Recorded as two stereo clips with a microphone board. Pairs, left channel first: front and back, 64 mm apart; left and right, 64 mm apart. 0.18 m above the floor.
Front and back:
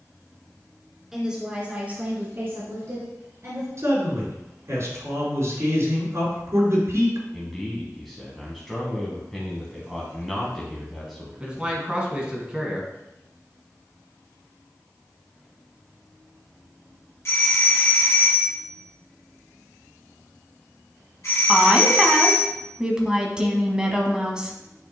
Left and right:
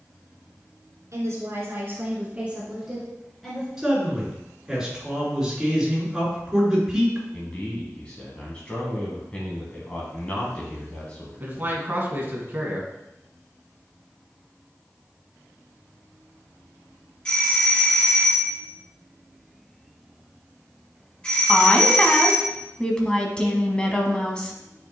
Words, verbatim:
In this wise I explained with face uplifted, and with Suddenly, as Tom was gazing up toward the peak, "Indeed," he said, "I'm strongly of opinion that they ought not to hear that sort of thing." They're flying crossways to the carrier. "I have," replied Danny Meadow Mouse.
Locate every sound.
1.1 s a woman speaking: 100° right, 2 m; by 3.7 s 165° left, 2 m
3.8 s a man speaking: 170° right, 3 m
7.3 s a man speaking: 90° left, 1.5 m
11.4 s a man speaking: 120° right, 1.7 m
17.2 s a doorbell: 20° left, 2.5 m
21.5 s a woman speaking: 135° left, 1.1 m